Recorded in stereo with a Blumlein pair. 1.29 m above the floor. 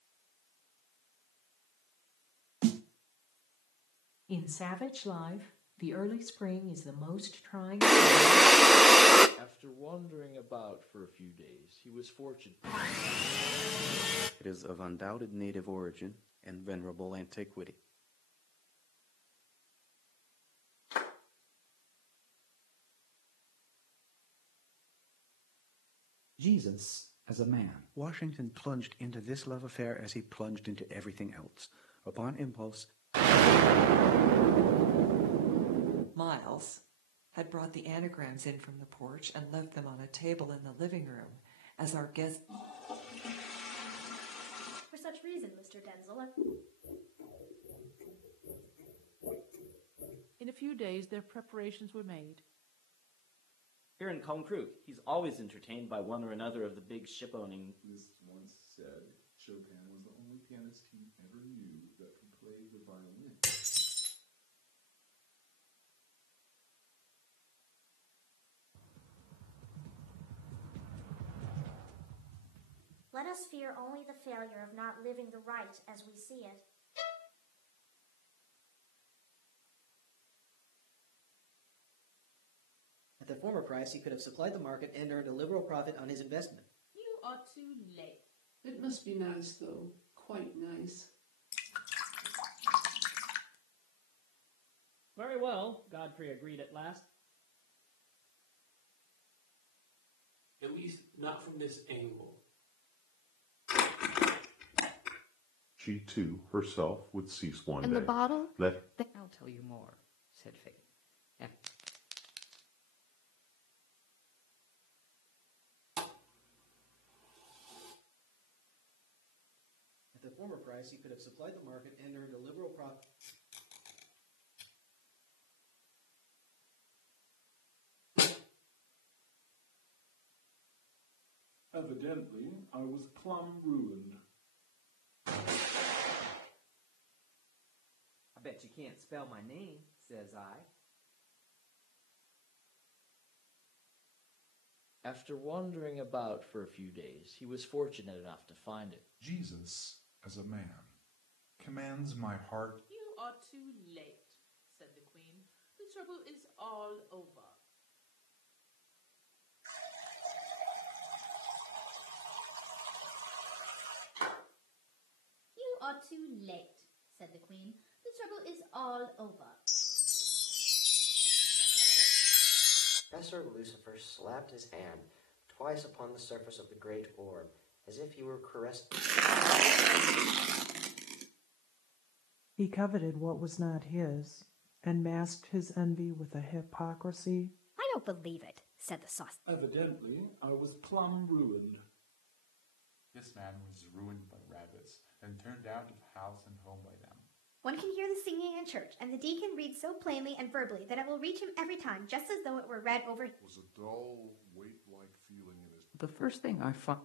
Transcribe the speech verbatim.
In savage life, the early spring is the most trying. After wandering about for a few days, he was fortunate. It is of undoubted native origin and venerable antiquity. Jesus as a man. Washington plunged into this love affair as he plunged into everything else. Upon impulse, Miles had brought the anagrams in from the porch and left them on a table in the living room as our guest. For such reason, Mister Denzel. In a few days, their preparations were made. Here in Colmcrew, he's always entertained by one or another of the big ship-owning. This once said, Chopin was the only pianist he ever knew that could play the violin. Let us fear only the failure of not living the right as we see it. At the former price, he could have supplied the market and earned a liberal profit on his investment. You are too late. It must be nice, though. Quite nice. Very well, Godfrey agreed at last. At least not from this angle. She, too, herself, would cease one and day. And the bottle? Let... I'll tell you more, said Faith. Yeah. At the former price, he could have supplied the market and earned a liberal profit. Evidently, I was plumb ruined. I bet you can't spell my name, says I. After wandering about for a few days, he was fortunate enough to find it. Jesus, as a man, commands my heart. You are too late, said the queen. The trouble is all over. You are too late, said the queen. The trouble is all over. Professor Lucifer slapped his hand twice upon the surface of the great orb, as if he were caressing. He coveted what was not his, and masked his envy with a hypocrisy. I don't believe it, said the sauce. Evidently, I was plumb ruined. This man was ruined by rabbits, and turned out of house and home by them. One can hear the singing in church, and the deacon reads so plainly and verbally that it will reach him every time, just as though it were read over. It was a dull, weight-like feeling in his... The first thing I found...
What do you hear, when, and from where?
2.6 s a snare drum: 40° right, 0.5 m
4.3 s a woman speaking: 15° left, 2.5 m
7.8 s breathing: 5° right, 0.7 m
9.4 s a man speaking: 15° left, 1.3 m
12.6 s sawing: 15° left, 0.6 m
14.4 s a man speaking: 5° left, 0.6 m
20.9 s a clap: 55° left, 2 m
26.4 s a man speaking: 60° right, 0.6 m
28.0 s a man speaking: straight ahead, 0.7 m
33.1 s an explosion: 50° right, 1.0 m
36.1 s a woman speaking: 55° right, 1.1 m
42.5 s a toilet flushing: 10° left, 3 m
44.9 s a woman speaking: 50° right, 1.9 m
46.4 s scissors: 65° left, 1.7 m
50.4 s a woman speaking: 45° right, 0.5 m
54.0 s a man speaking: straight ahead, 1.4 m
57.8 s a man speaking: 55° right, 2.5 m
63.4 s dishes clattering: 10° right, 3 m
68.8 s a rattle: 50° right, 1.0 m
73.1 s a woman speaking: 45° right, 2 m
77.0 s a violin: 55° left, 0.7 m
83.2 s a man speaking: 55° right, 1.3 m
87.0 s a woman speaking: 50° left, 2 m
88.6 s a woman speaking: 50° right, 3 m
91.5 s dripping: 45° left, 1.3 m
95.2 s a man speaking: 35° right, 1.0 m
100.6 s a man speaking: 60° right, 3.5 m
103.7 s crumpling: 25° left, 3 m
105.8 s a man speaking: 10° right, 1.2 m
107.8 s a woman speaking: 35° left, 0.6 m
109.1 s a man speaking: 35° left, 1.5 m
111.6 s a pop: 20° right, 0.8 m
116.0 s a thud: 25° right, 1.7 m
120.1 s a man speaking: 50° right, 1.8 m
123.0 s tape being pulled: 55° left, 2.5 m
128.2 s a snare drum: 65° left, 1.2 m
131.7 s a man speaking: 55° right, 3 m
135.3 s an explosion: 60° right, 1.3 m
138.4 s a man speaking: 20° right, 1.4 m
145.0 s a man speaking: straight ahead, 1.4 m
149.2 s a man speaking: 20° right, 3 m
152.9 s a woman speaking: 10° right, 2.5 m
159.7 s a running tap: 65° right, 1.1 m
164.2 s a clap: 60° right, 4 m
165.6 s a woman speaking: 20° right, 2 m
169.7 s a chime: 25° left, 0.5 m
173.1 s a man speaking: 20° left, 3 m
178.9 s tearing paper: 30° right, 1.0 m
182.6 s a woman speaking: 15° left, 0.6 m
187.8 s a woman speaking: 10° left, 0.5 m
189.5 s a man speaking: 70° right, 1.2 m
193.1 s a man speaking: 20° left, 3.5 m
197.6 s a woman speaking: 40° right, 1.4 m
203.4 s a man speaking: 50° right, 1.4 m
205.9 s a man speaking: 45° left, 0.8 m